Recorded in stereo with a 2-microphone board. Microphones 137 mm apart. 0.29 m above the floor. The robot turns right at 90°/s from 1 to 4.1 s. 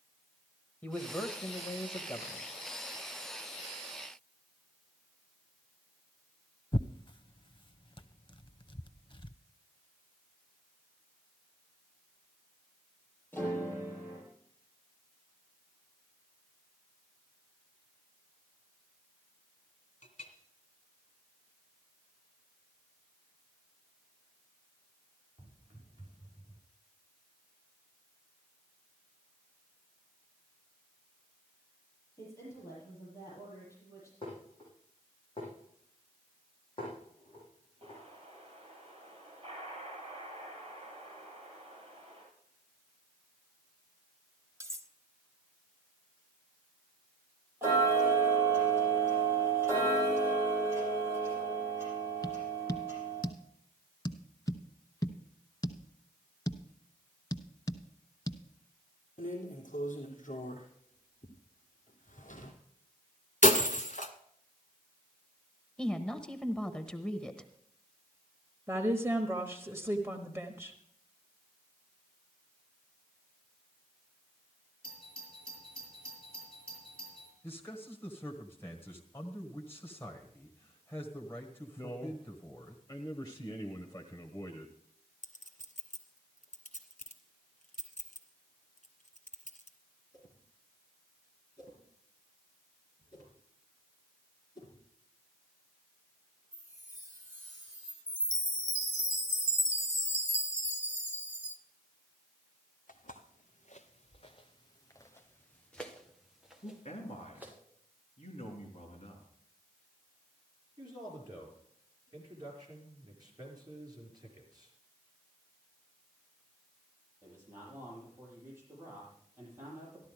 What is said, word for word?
He was versed in the ways of government. His intellect was of that order to which opening and closing a drawer. He had not even bothered to read it. That is Ambrosch asleep on the bench. Discusses the circumstances under which society has the right to forbid no, divorce. I never see anyone if I can avoid it. Who am I? You know me well enough. Here's all the dough. Introduction, expenses, and tickets. It was not long before he reached the rock and found out the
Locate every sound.
0.8 s a man speaking: 10° left (ahead or behind), 1.0 m
6.7 s tearing paper: 35° left (ahead or behind), 0.5 m
13.3 s a piano: 15° left (ahead or behind), 9.5 m
20.0 s a clink: 65° left (ahead or behind), 2 m
25.4 s footsteps: 25° right (ahead or behind), 8.5 m; by 26.6 s 30° right (ahead or behind), 10 m
32.2 s a woman speaking: 20° left (ahead or behind), 7 m
34.2 s dishes clattering: 40° left (ahead or behind), 8.5 m
37.8 s an explosion: 40° right (ahead or behind), 6.5 m
44.6 s cutlery clinking: 20° right (ahead or behind), 0.7 m
47.6 s ticking: 15° right (ahead or behind), 6.5 m
52.2 s tapping: 25° left (ahead or behind), 0.8 m
59.2 s a drawer: 70° left (ahead or behind), 2.5 m
63.4 s breaking glass: 75° left (ahead or behind), 1.1 m
65.8 s a woman speaking: 5° left (ahead or behind), 1.1 m
68.7 s a woman speaking: 20° right (ahead or behind), 1.2 m
74.8 s a doorbell: 40° left (ahead or behind), 7 m
77.4 s a man speaking: 15° left (ahead or behind), 1.5 m
81.8 s a man speaking: 30° left (ahead or behind), 1.0 m
85.2 s a clink: 70° left (ahead or behind), 2 m
90.1 s a whoosh: 30° left (ahead or behind), 5 m
96.5 s a chime: 30° left (ahead or behind), 4 m
98.1 s a chime: 65° left (ahead or behind), 0.8 m
102.9 s footsteps: 75° left (ahead or behind), 1.9 m; by 107.5 s 15° right (ahead or behind), 3 m
106.6 s a man speaking: 50° left (ahead or behind), 3 m
110.8 s a man speaking: 30° right (ahead or behind), 5 m
117.2 s a man speaking: 15° right (ahead or behind), 9.5 m